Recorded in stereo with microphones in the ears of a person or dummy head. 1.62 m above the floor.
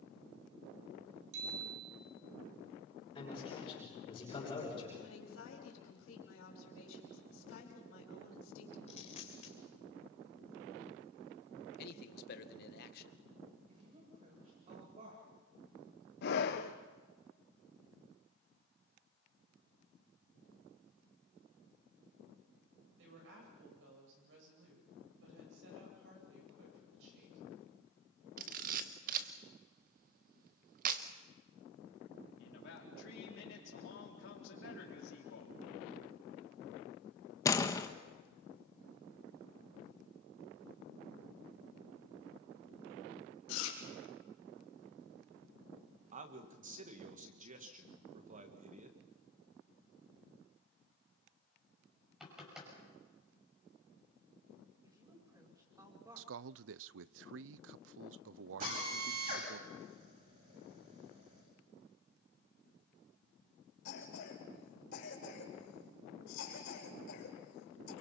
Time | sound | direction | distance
1.3 | a bicycle bell | 70° right (ahead or behind) | 8 m
3.1 | a man speaking | 30° left (ahead or behind) | 6 m
5.0 | a woman speaking | 80° left | 5.5 m
8.9 | a dropped coin | 40° left (ahead or behind) | 2.5 m
11.8 | a man speaking | 55° left (ahead or behind) | 1.9 m
13.7 | a woman speaking | 40° right (ahead or behind) | 8 m
16.2 | a scream | 60° left (ahead or behind) | 1.1 m
23.0 | a woman speaking | 70° right (ahead or behind) | 9.5 m
28.4 | a camera shutter | 50° right (ahead or behind) | 1.2 m
32.4 | a man speaking | 70° left (ahead or behind) | 5 m
37.5 | a door slam | 20° left (ahead or behind) | 1.3 m
43.5 | chewing | 85° left | 3.5 m
46.1 | a man speaking | 40° right (ahead or behind) | 1.9 m
52.2 | knocking | 5° right (ahead or behind) | 6.5 m
54.8 | a woman speaking | 20° right (ahead or behind) | 6 m
56.2 | a man speaking | 70° right (ahead or behind) | 0.6 m
58.6 | a drill | 45° right (ahead or behind) | 9 m
63.9 | a cough | 75° left (ahead or behind) | 5.5 m